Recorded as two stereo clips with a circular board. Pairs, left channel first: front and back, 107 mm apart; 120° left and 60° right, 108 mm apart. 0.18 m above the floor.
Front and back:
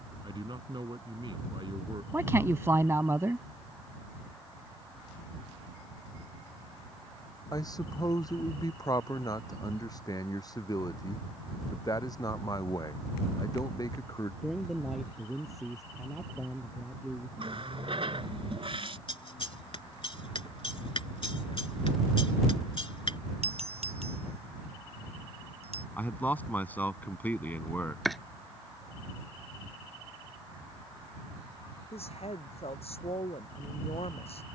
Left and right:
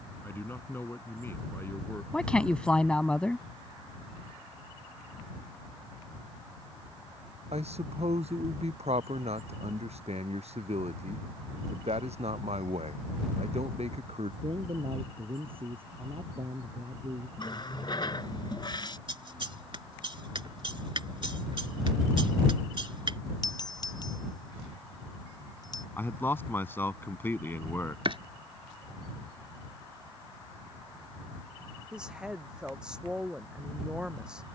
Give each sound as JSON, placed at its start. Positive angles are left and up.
{"t": 0.2, "sound": "a man speaking", "azimuth_deg": 180}
{"t": 2.1, "sound": "a man speaking", "azimuth_deg": -175}
{"t": 7.5, "sound": "a man speaking", "azimuth_deg": -55}
{"t": 14.4, "sound": "a man speaking", "azimuth_deg": -90}
{"t": 17.4, "sound": "a running tap", "azimuth_deg": 160}
{"t": 19.1, "sound": "scissors", "azimuth_deg": -25}
{"t": 23.4, "sound": "a doorbell", "azimuth_deg": 170}
{"t": 26.0, "sound": "a man speaking", "azimuth_deg": 65}
{"t": 28.1, "sound": "chopping", "azimuth_deg": -90}
{"t": 31.9, "sound": "a woman speaking", "azimuth_deg": 20}